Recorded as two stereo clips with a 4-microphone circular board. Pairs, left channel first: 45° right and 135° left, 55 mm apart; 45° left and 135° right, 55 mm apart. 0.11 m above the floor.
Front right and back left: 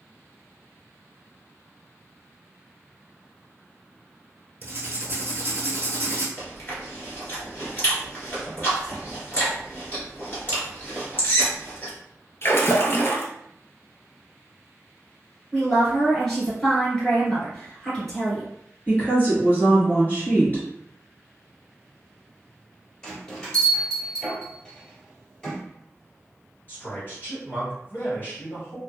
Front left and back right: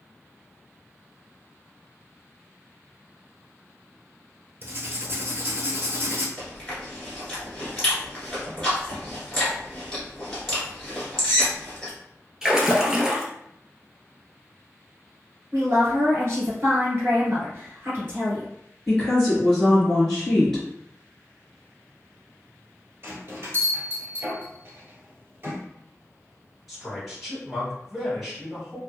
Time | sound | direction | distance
4.6 | writing | straight behind | 0.8 m
6.4 | chewing | 25° right | 1.6 m
12.4 | a splash | 60° right | 0.6 m
15.5 | a woman speaking | 135° right | 1.7 m
18.9 | a woman speaking | 35° right | 1.9 m
23.0 | a bell | 115° right | 1.3 m
26.7 | a man speaking | 50° right | 1.9 m